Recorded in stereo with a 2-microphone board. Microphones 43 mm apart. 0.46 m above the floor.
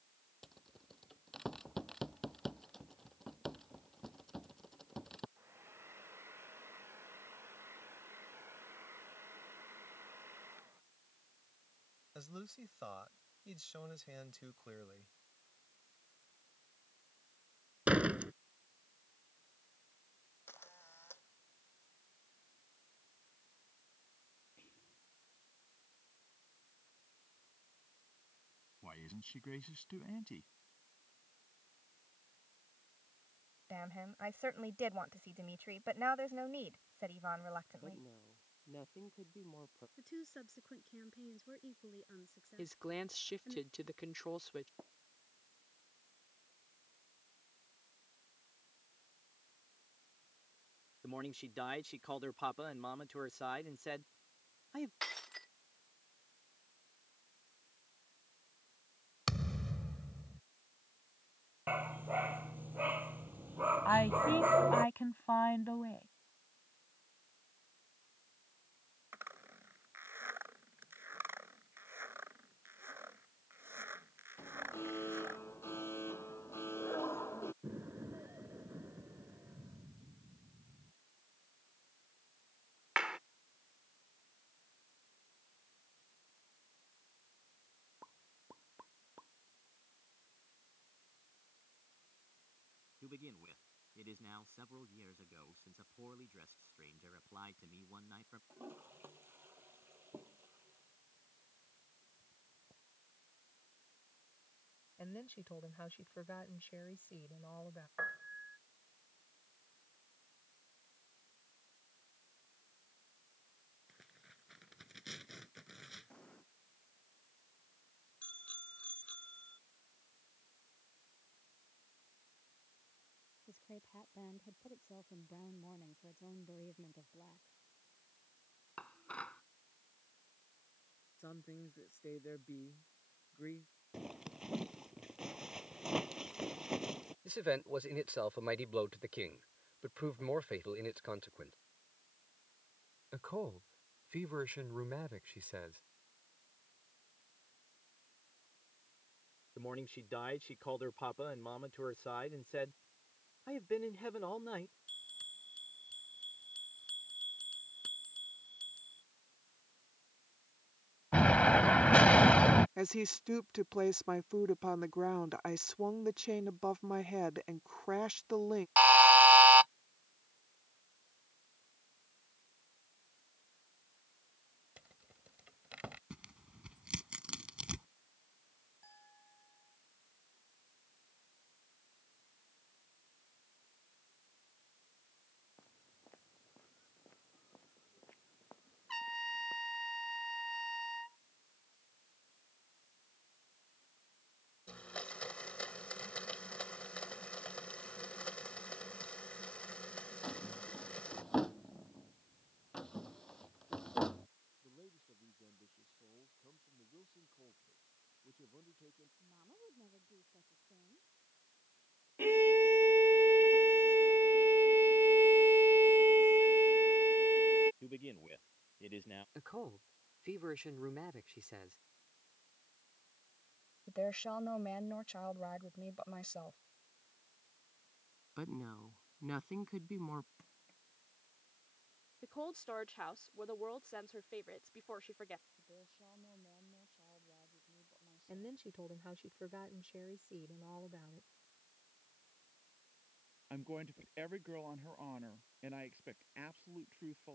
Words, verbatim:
As Lucy thought, he'd shown his hand too clearly. Why isn't she gracious to Auntie? Damn him. I certainly did want to see Dmitri, but now there's no need, said Ivan reluctantly. But no, nothing could be more perfect. The two subsequent campaigns were equally unsuccessful. His glance shifted to the control switch. The morning she died, she called her papa and mama to her side and said, I have... I think I can find a way. To begin with, it is now several years ago since a poorly dressed stranger replied to me one night from... And then she told him how she'd forgotten Cherry's seed and all about it. His crepe hat band had put itself in brown mourning for its own bereavement of black. Some things that stay there be grief. This event was in itself a mighty blow to the king, but proved more fatal in its consequence. A cold, feverish and rheumatic, she says. The morning she died, she called her papa and mama to her side and said, I have been in heaven all night. As he stooped to place my food upon the ground, I swung the chain above my head and crashed the link. Which have undertaken... Mama would never do such a thing. To begin with, it is now... A cold, feverish and rheumatic, she says. But there shall no man nor child ride with me but myself. But no, nothing could be more... The cold storage house, where the world sends her favorites before she forgets. There shall no man nor child ride with me but myself. And then she told him how she'd forgotten Cherry's seed and all about it. I'm going to put every girl on her honor, and I expect absolute truthful...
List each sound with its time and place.
0.4 s a rattle: 10° left (ahead or behind)
5.4 s a hair dryer: 90° right
12.2 s a man speaking: 15° right (ahead or behind)
17.9 s a door slam: 30° right (ahead or behind)
20.5 s a camera shutter: 75° left (ahead or behind)
24.6 s whispering: 50° left (ahead or behind)
28.8 s a man speaking: 25° left (ahead or behind)
33.7 s a woman speaking: 65° right (ahead or behind)
37.8 s a woman speaking: 60° left (ahead or behind)
40.0 s a woman speaking: 10° left (ahead or behind)
42.6 s a woman speaking: 5° left (ahead or behind)
44.8 s tapping: 50° right (ahead or behind)
51.0 s a man speaking: 5° right (ahead or behind)
55.0 s breaking glass: 10° left (ahead or behind)
59.3 s a thud: 10° left (ahead or behind)
61.7 s a dog barking: 50° right (ahead or behind)
63.9 s a woman speaking: 60° left (ahead or behind)
69.1 s a zipper: 70° right (ahead or behind)
74.4 s an alarm: 85° left
77.6 s an explosion: 75° right (ahead or behind)
83.0 s a clap: 20° right (ahead or behind)
88.0 s a pop: 60° right (ahead or behind)
93.0 s a man speaking: 75° right (ahead or behind)
98.5 s a toilet flushing: 60° right (ahead or behind)
105.0 s a woman speaking: 50° left (ahead or behind)
108.0 s a piano: 25° right (ahead or behind)
113.9 s tearing paper: 5° right (ahead or behind)
116.1 s an explosion: 30° left (ahead or behind)
118.2 s a bicycle bell: 30° left (ahead or behind)
123.5 s a woman speaking: 65° left (ahead or behind)
128.8 s dishes clattering: 30° left (ahead or behind)
131.2 s a man speaking: 75° left (ahead or behind)
133.9 s a zipper: 15° right (ahead or behind)
137.2 s a man speaking: 35° right (ahead or behind)
143.1 s a man speaking: 40° right (ahead or behind)
149.6 s a man speaking: 35° left (ahead or behind)
154.9 s a bell: 25° left (ahead or behind)
161.1 s an explosion: 35° left (ahead or behind)
162.8 s a woman speaking: 20° right (ahead or behind)
168.8 s a buzzer: 45° right (ahead or behind)
174.8 s a rattle: 40° right (ahead or behind)
176.1 s tearing paper: 25° right (ahead or behind)
178.8 s a clink: 80° left
185.6 s footsteps: 65° left (ahead or behind); by 189.6 s 60° left (ahead or behind)
188.9 s a trumpet: 10° left (ahead or behind)
194.7 s a blender: 30° left (ahead or behind)
200.2 s a drawer: 15° left (ahead or behind)
204.6 s a man speaking: 10° right (ahead or behind)
209.2 s a woman speaking: 70° right (ahead or behind)
212.2 s a violin: 80° right
217.8 s a man speaking: 40° left (ahead or behind)
219.3 s a man speaking: 25° right (ahead or behind)
223.9 s a woman speaking: 25° left (ahead or behind)
228.4 s a woman speaking: 15° right (ahead or behind)
230.4 s crushing: centre (ahead or behind)
232.2 s a woman speaking: 25° left (ahead or behind)
235.6 s a woman speaking: 10° right (ahead or behind)
238.3 s a woman speaking: 25° right (ahead or behind)
243.5 s a woman speaking: 40° right (ahead or behind)